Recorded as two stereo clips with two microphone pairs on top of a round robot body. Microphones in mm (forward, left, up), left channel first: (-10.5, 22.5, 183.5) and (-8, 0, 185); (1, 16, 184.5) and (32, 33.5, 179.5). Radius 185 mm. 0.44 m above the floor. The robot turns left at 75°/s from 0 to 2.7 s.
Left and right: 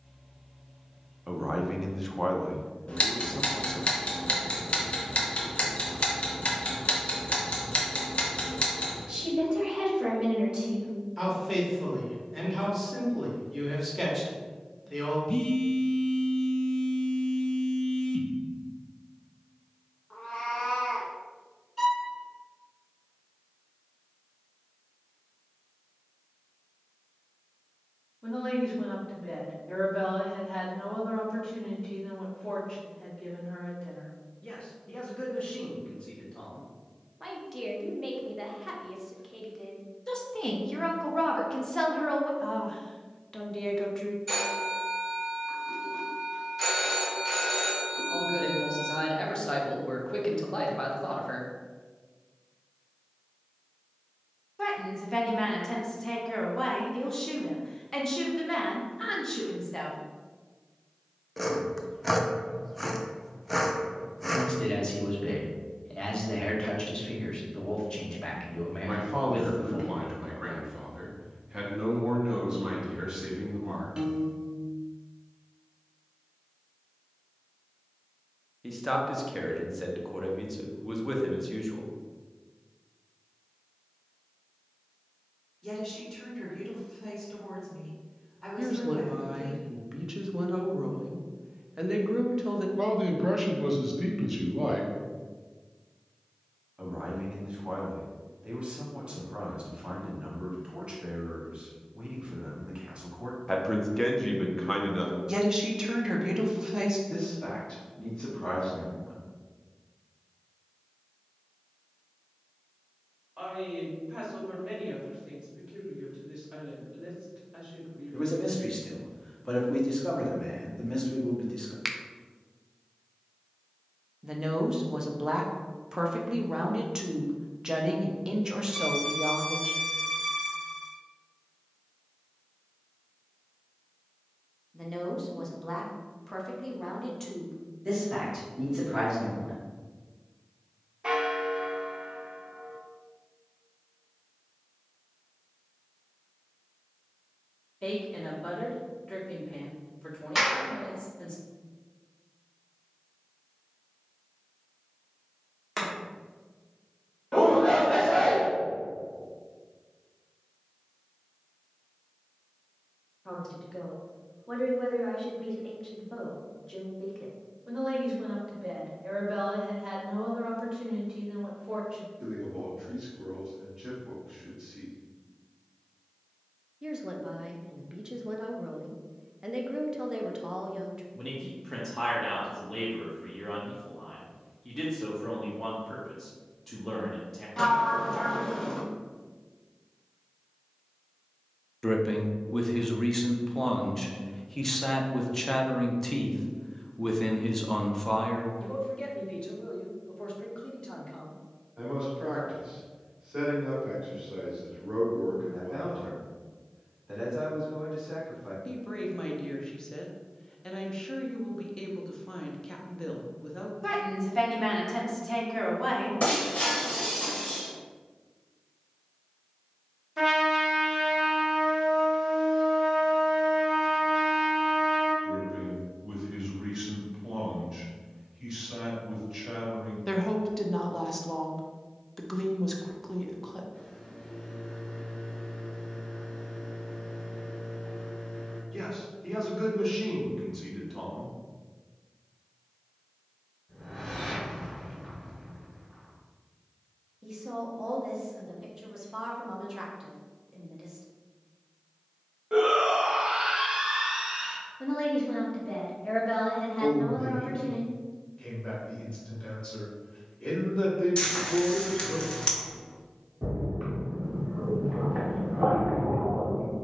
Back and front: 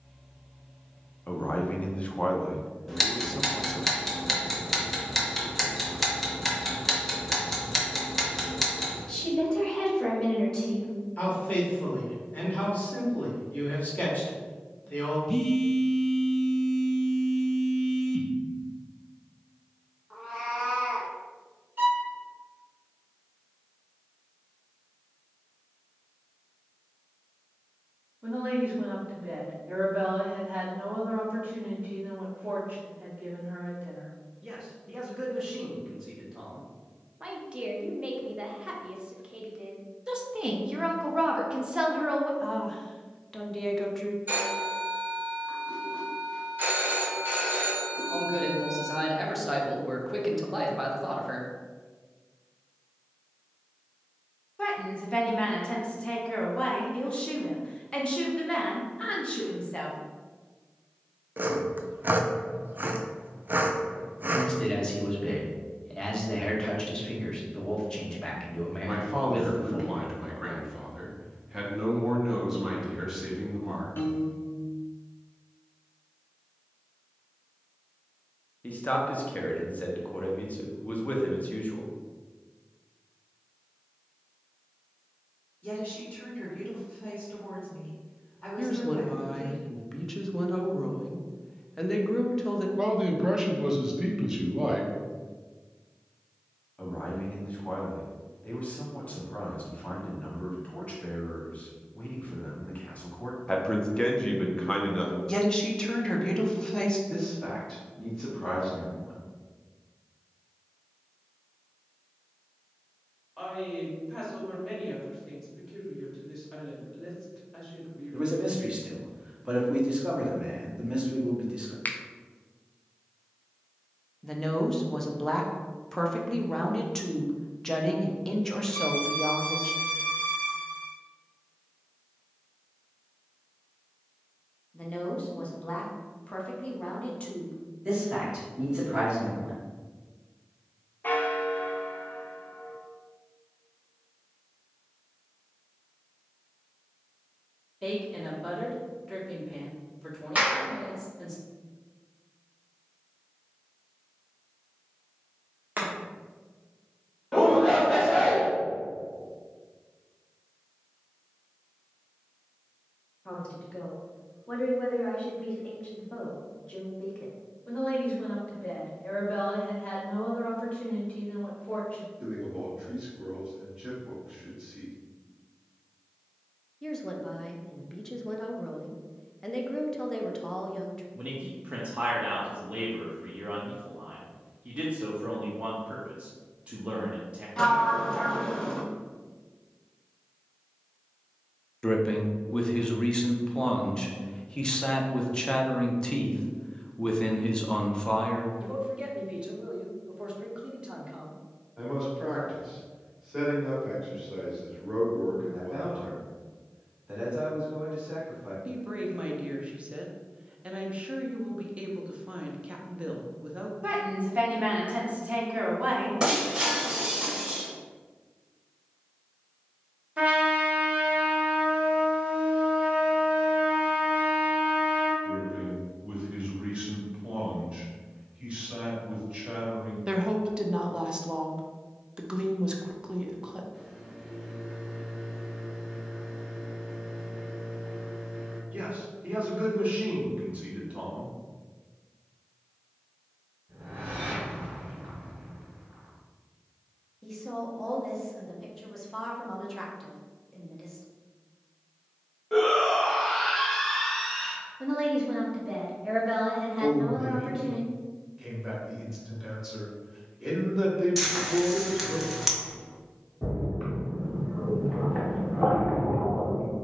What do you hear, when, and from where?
1.3 s a man speaking: 130° right, 0.8 m; by 3.9 s 120° left, 0.8 m
2.9 s ticking: 125° left, 0.7 m
9.1 s a woman speaking: 75° right, 1.6 m
11.2 s a man speaking: straight behind, 1.6 m
15.3 s a phone buzzing: 120° left, 0.7 m
20.1 s a cat meowing: 125° left, 0.8 m
21.8 s a violin: straight ahead, 1.6 m
28.2 s a woman speaking: 40° left, 1.2 m
34.4 s a man speaking: 105° left, 1.0 m
37.2 s a woman speaking: 5° right, 1.0 m
40.1 s a woman speaking: 60° left, 1.0 m
42.4 s a woman speaking: 115° left, 0.9 m
44.3 s a phone ringing: 5° left, 1.9 m
48.1 s a man speaking: 110° left, 1.0 m
54.6 s a woman speaking: 150° left, 0.9 m
61.4 s sawing: 10° left, 0.5 m
64.2 s a man speaking: 135° left, 1.2 m
68.8 s a man speaking: 40° right, 1.0 m
74.0 s a piano: 145° right, 0.7 m
78.6 s a man speaking: 175° left, 0.9 m
85.6 s a woman speaking: 160° left, 1.7 m
88.6 s a woman speaking: 55° right, 0.8 m
92.8 s a man speaking: 10° right, 1.0 m
96.8 s a man speaking: 105° right, 1.3 m
103.5 s a man speaking: 145° left, 0.9 m
105.3 s a woman speaking: 85° right, 0.9 m
107.1 s a man speaking: 125° left, 1.2 m
113.4 s a woman speaking: 55° right, 2.0 m
118.1 s a man speaking: 55° left, 1.2 m
121.8 s a finger snap: 175° right, 0.5 m
124.2 s a woman speaking: 65° right, 0.7 m
128.7 s a violin: 175° left, 1.1 m
134.7 s a woman speaking: 155° left, 1.1 m
137.8 s a man speaking: 30° right, 1.5 m
141.0 s a bell: 130° right, 0.7 m
147.8 s a woman speaking: 110° left, 1.5 m
150.3 s a clap: 5° right, 1.9 m
155.8 s chopping: 10° left, 1.3 m
157.3 s a shout: 120° left, 1.2 m
163.2 s a woman speaking: 150° left, 1.2 m
167.7 s a woman speaking: 120° right, 1.4 m
172.2 s a man speaking: 30° right, 1.6 m
176.8 s a woman speaking: 65° right, 0.7 m
181.2 s a man speaking: 15° left, 0.9 m
187.6 s a sliding door: 140° left, 0.9 m
191.8 s a man speaking: 145° left, 0.8 m
198.6 s a man speaking: 75° left, 1.1 m
201.8 s a man speaking: 45° right, 1.6 m
205.5 s a man speaking: 25° right, 1.9 m
208.7 s a woman speaking: 55° left, 0.9 m
213.8 s a woman speaking: 20° left, 1.3 m
216.2 s breaking glass: 100° left, 1.3 m
220.2 s a trumpet: 15° right, 1.1 m
225.2 s a man speaking: 20° right, 1.8 m
230.1 s a woman speaking: 30° left, 0.8 m
233.7 s a microwave: 110° left, 1.3 m
238.7 s a man speaking: 10° left, 1.5 m
243.7 s a whoosh: 5° left, 1.7 m
247.2 s a woman speaking: 55° right, 1.3 m
252.5 s a shout: 60° right, 0.9 m
254.8 s a woman speaking: 90° left, 1.0 m
256.8 s a man speaking: 105° left, 1.8 m
261.2 s frying: 110° left, 1.3 m
263.4 s a splash: 70° right, 1.5 m